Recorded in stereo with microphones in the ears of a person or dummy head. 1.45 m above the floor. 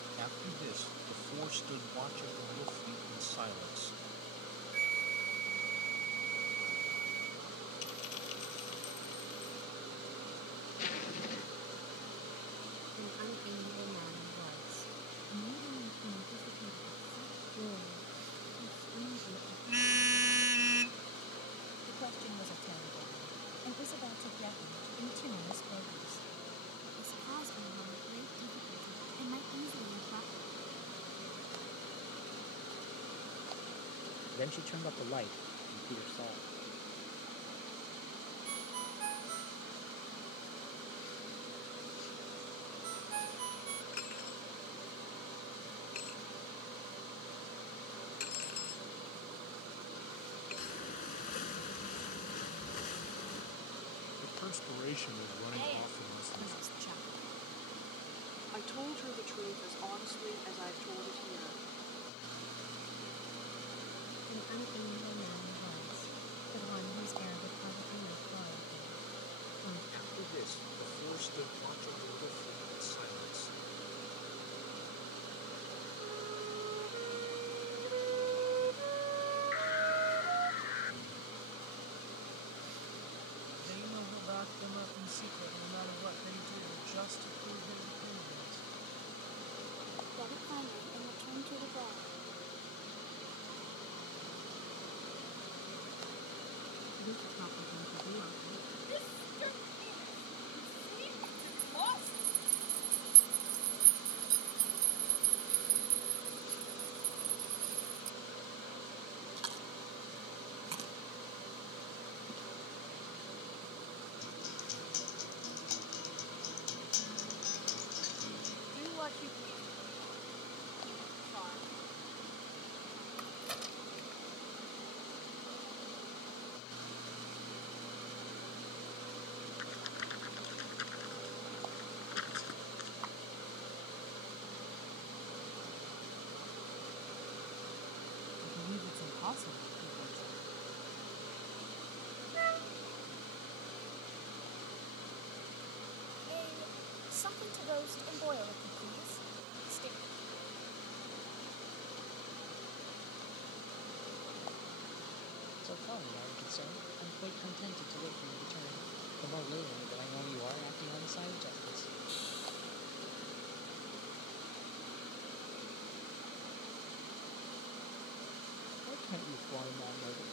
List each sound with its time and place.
0.2 s a man speaking: 55° right (ahead or behind); by 4.0 s 40° right (ahead or behind)
4.7 s a flute: 60° right (ahead or behind)
7.8 s a dropped coin: 80° left
10.7 s a zipper: 45° left (ahead or behind)
13.0 s a woman speaking: 65° right (ahead or behind)
15.3 s a woman speaking: 20° left (ahead or behind)
19.7 s a car horn: 20° right (ahead or behind)
21.9 s a woman speaking: 40° left (ahead or behind)
27.0 s a woman speaking: 60° right (ahead or behind)
34.4 s a man speaking: 40° left (ahead or behind)
38.5 s a ringtone: 45° right (ahead or behind)
43.9 s cutlery clinking: 50° left (ahead or behind)
50.6 s breathing: 45° left (ahead or behind)
54.2 s a man speaking: 75° left (ahead or behind)
55.5 s a woman speaking: 85° right
58.5 s a woman speaking: 5° right (ahead or behind)
64.3 s a woman speaking: 55° left (ahead or behind)
69.9 s a man speaking: 60° left (ahead or behind)
76.0 s a flute: 45° right (ahead or behind)
79.5 s a scream: 50° left (ahead or behind)
83.6 s a woman speaking: 70° right (ahead or behind)
90.2 s a woman speaking: 40° right (ahead or behind)
97.0 s a woman speaking: 85° left
98.9 s a shout: 40° left (ahead or behind)
101.2 s a zipper: 55° right (ahead or behind)
109.4 s chewing: 30° right (ahead or behind)
114.2 s a guitar: 70° left (ahead or behind)
118.7 s a woman speaking: 5° left (ahead or behind)
123.2 s a crack: 5° right (ahead or behind)
129.6 s a rattle: 75° left (ahead or behind)
133.0 s a clap: 15° right (ahead or behind)
138.4 s a woman speaking: 40° right (ahead or behind)
142.3 s a flute: 60° right (ahead or behind)
146.3 s a woman speaking: 40° right (ahead or behind)
155.6 s a man speaking: 30° left (ahead or behind)
162.1 s a hiss: 30° left (ahead or behind)
168.9 s a man speaking: 30° left (ahead or behind)